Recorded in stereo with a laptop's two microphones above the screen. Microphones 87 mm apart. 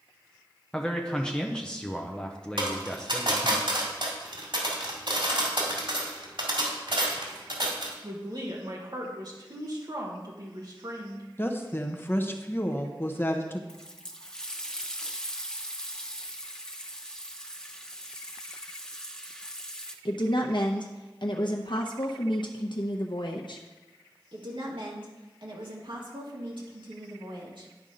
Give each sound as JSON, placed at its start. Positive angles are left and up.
{"t": 0.7, "sound": "a man speaking", "side_deg": 10, "distance_m": 0.7}
{"t": 2.6, "sound": "a dropped coin", "side_deg": -75, "distance_m": 2.0}
{"t": 8.0, "sound": "a woman speaking", "side_deg": -50, "distance_m": 1.1}
{"t": 11.4, "sound": "a woman speaking", "side_deg": 25, "distance_m": 0.7}
{"t": 13.7, "sound": "a running tap", "side_deg": 10, "distance_m": 0.7}
{"t": 20.1, "sound": "a woman speaking", "side_deg": 65, "distance_m": 0.7}
{"t": 24.3, "sound": "a woman speaking", "side_deg": -70, "distance_m": 1.8}